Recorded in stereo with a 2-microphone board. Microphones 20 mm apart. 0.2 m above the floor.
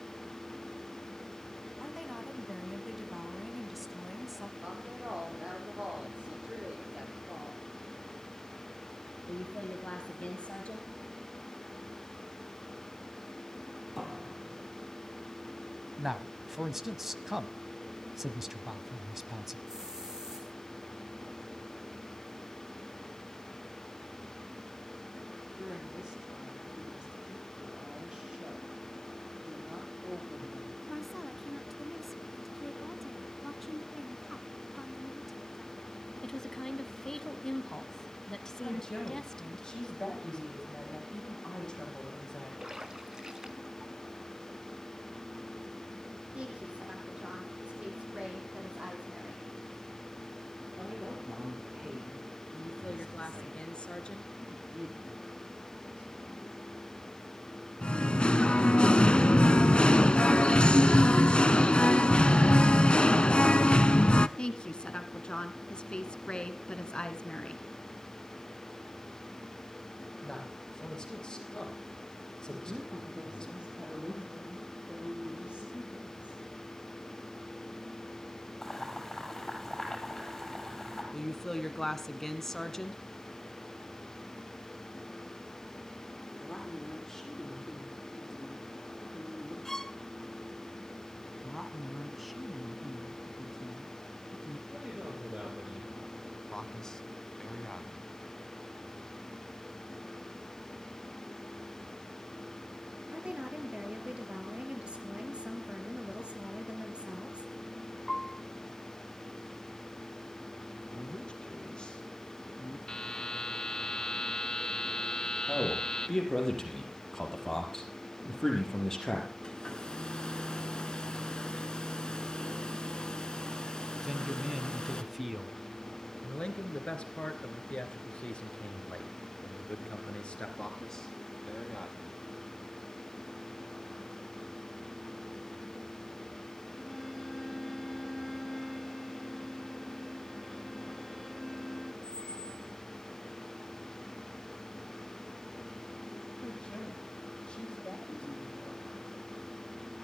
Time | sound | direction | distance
1.8 | a woman speaking | 5° right (ahead or behind) | 1.8 m
4.6 | a woman speaking | 65° right (ahead or behind) | 7 m
9.3 | a woman speaking | 65° left (ahead or behind) | 3.5 m
14.0 | a piano | 20° right (ahead or behind) | 1.2 m
16.0 | a man speaking | 20° right (ahead or behind) | 1.0 m
19.7 | a hiss | 25° right (ahead or behind) | 6.5 m
25.6 | a woman speaking | 40° right (ahead or behind) | 5.5 m
30.9 | a woman speaking | centre (ahead or behind) | 1.7 m
36.2 | a woman speaking | 25° left (ahead or behind) | 1.2 m
38.6 | a woman speaking | 25° left (ahead or behind) | 9.5 m
42.6 | a splash | 35° right (ahead or behind) | 1.8 m
46.3 | a woman speaking | 70° right (ahead or behind) | 6.5 m
50.8 | a man speaking | 60° right (ahead or behind) | 6 m
52.5 | a woman speaking | 50° left (ahead or behind) | 2.5 m
54.4 | a man speaking | 70° right (ahead or behind) | 4.5 m
57.8 | singing | 65° left (ahead or behind) | 0.7 m
64.4 | a woman speaking | 50° left (ahead or behind) | 2 m
70.2 | a man speaking | 30° left (ahead or behind) | 8.5 m
72.5 | a woman speaking | 65° right (ahead or behind) | 5.5 m
78.6 | boiling | 15° left (ahead or behind) | 6.5 m
81.1 | a woman speaking | 15° left (ahead or behind) | 1.6 m
86.4 | a woman speaking | 15° left (ahead or behind) | 6 m
89.7 | a violin | 20° left (ahead or behind) | 0.8 m
91.4 | a woman speaking | 5° right (ahead or behind) | 1.2 m
94.7 | a man speaking | 60° right (ahead or behind) | 6.5 m
96.5 | a man speaking | 25° left (ahead or behind) | 1.3 m
103.1 | a woman speaking | 65° right (ahead or behind) | 3 m
108.1 | a piano | 15° left (ahead or behind) | 0.7 m
110.9 | a man speaking | 40° left (ahead or behind) | 3 m
112.9 | a buzzer | 40° left (ahead or behind) | 1.0 m
115.5 | a man speaking | 20° left (ahead or behind) | 5.5 m
119.4 | a hair dryer | 45° left (ahead or behind) | 2.5 m
124.0 | a man speaking | 10° right (ahead or behind) | 1.5 m
126.2 | a man speaking | 60° left (ahead or behind) | 2.5 m
130.6 | a man speaking | 20° left (ahead or behind) | 5 m
136.7 | a violin | 5° right (ahead or behind) | 2.5 m
142.0 | a squeak | 55° left (ahead or behind) | 2.5 m
146.4 | a woman speaking | 45° left (ahead or behind) | 6 m